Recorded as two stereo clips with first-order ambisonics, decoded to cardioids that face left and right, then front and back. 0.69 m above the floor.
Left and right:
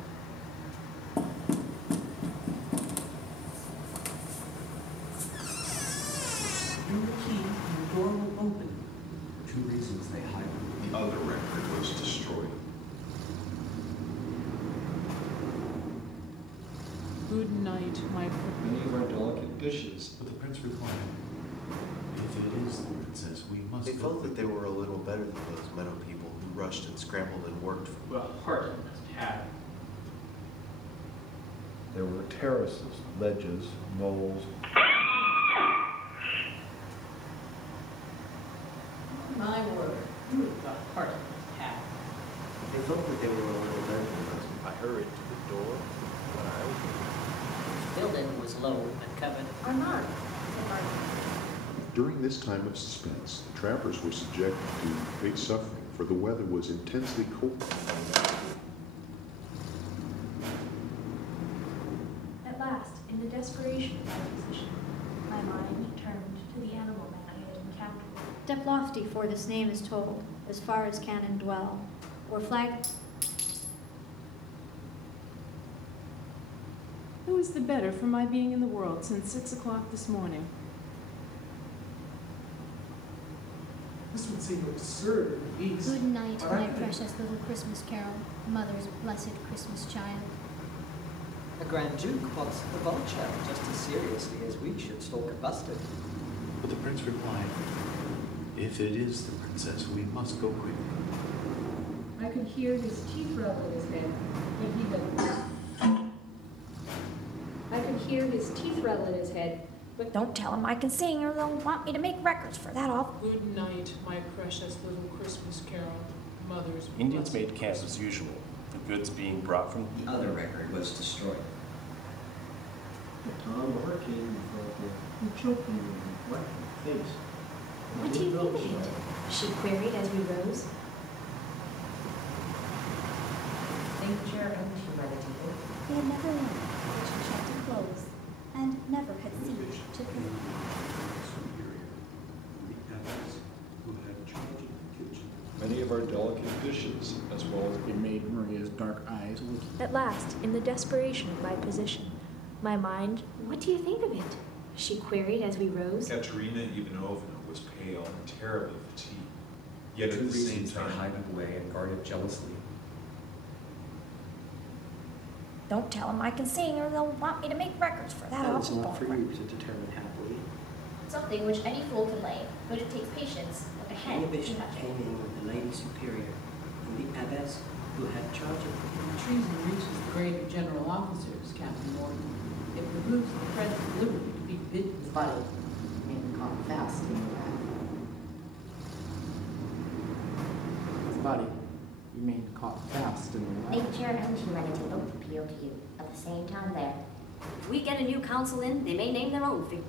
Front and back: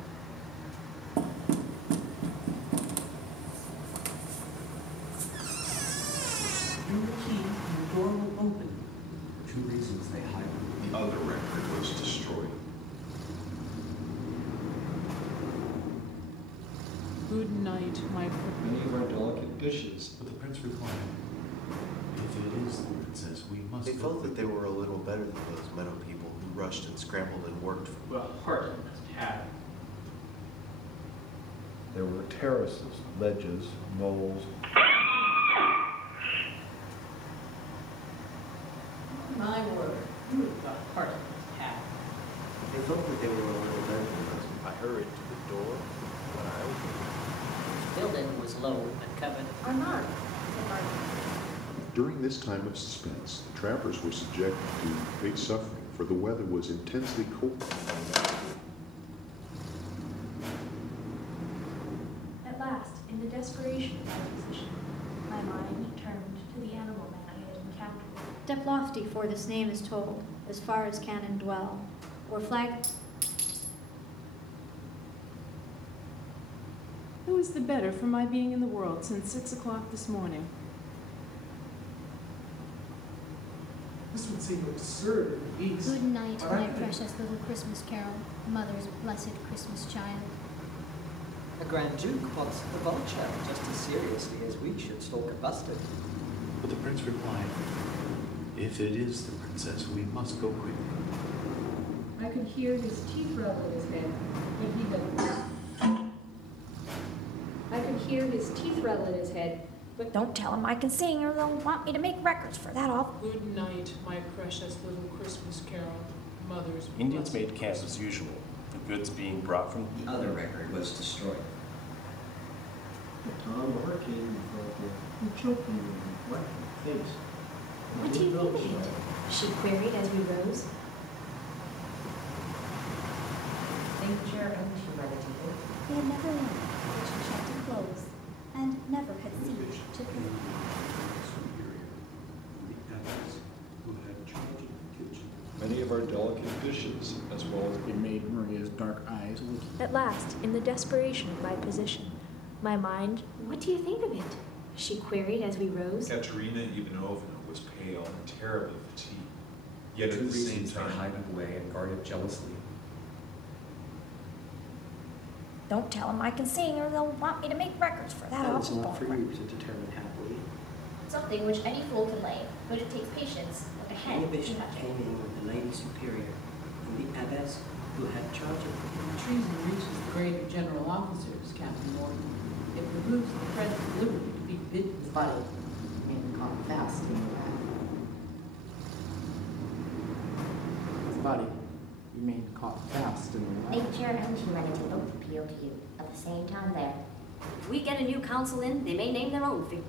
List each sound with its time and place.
1.2 s knocking: 160° left, 0.8 m
6.9 s a man speaking: 120° left, 3.5 m
9.4 s a man speaking: 95° left, 5 m
10.8 s a man speaking: 130° left, 4 m
17.3 s a woman speaking: 55° left, 0.5 m
18.6 s a man speaking: 155° right, 3.5 m
20.2 s a man speaking: 85° left, 2 m
23.9 s a man speaking: 140° left, 2.0 m
28.1 s a man speaking: 140° left, 6 m
31.9 s a man speaking: 45° left, 0.9 m
34.6 s a scream: 165° left, 2 m
39.1 s a woman speaking: 125° left, 3.5 m
40.6 s a man speaking: straight behind, 4 m
42.7 s a man speaking: 125° left, 5 m
44.6 s a man speaking: 65° right, 0.8 m
48.0 s a man speaking: 85° left, 1.7 m
49.6 s a woman speaking: 90° left, 2.5 m
52.0 s a man speaking: 75° left, 0.7 m
57.6 s a crack: 75° right, 0.9 m
62.4 s a woman speaking: 95° left, 4.5 m
68.5 s a woman speaking: 100° left, 1.3 m
72.8 s a clink: 175° left, 4 m
77.3 s a woman speaking: 70° left, 0.6 m
84.1 s a woman speaking: 155° left, 5.5 m
85.8 s a woman speaking: 30° right, 1.0 m
91.6 s a man speaking: 155° left, 1.5 m
96.6 s a man speaking: 110° left, 2 m
102.2 s a woman speaking: 165° right, 5.5 m
105.2 s a toilet flushing: 120° left, 3 m
107.7 s a woman speaking: 110° left, 2.5 m
110.1 s a woman speaking: 155° right, 0.7 m
113.2 s a woman speaking: 95° left, 2 m
116.9 s a man speaking: 65° right, 1.0 m
120.0 s a man speaking: 85° left, 4.5 m
123.2 s a man speaking: 165° right, 5 m
127.9 s a woman speaking: straight behind, 2.5 m
134.0 s a woman speaking: 105° left, 4 m
135.9 s a woman speaking: 135° right, 1.1 m
139.3 s a man speaking: 145° left, 6.5 m
145.6 s a man speaking: 150° right, 1.9 m
147.9 s a man speaking: 40° right, 1.2 m
149.8 s a woman speaking: 20° right, 0.6 m
153.4 s a woman speaking: 95° right, 1.2 m
156.1 s a man speaking: 150° left, 3 m
160.0 s a man speaking: 90° left, 3 m
165.7 s a woman speaking: 25° right, 0.8 m
168.4 s a man speaking: 75° right, 1.6 m
171.1 s a woman speaking: 170° left, 3.5 m
174.1 s a man speaking: straight behind, 4 m
179.0 s a woman speaking: 135° left, 3.5 m
185.0 s a woman speaking: 165° right, 4 m
191.1 s a woman speaking: 150° right, 1.2 m
193.7 s a woman speaking: 160° left, 4 m
197.6 s a woman speaking: 105° left, 1.5 m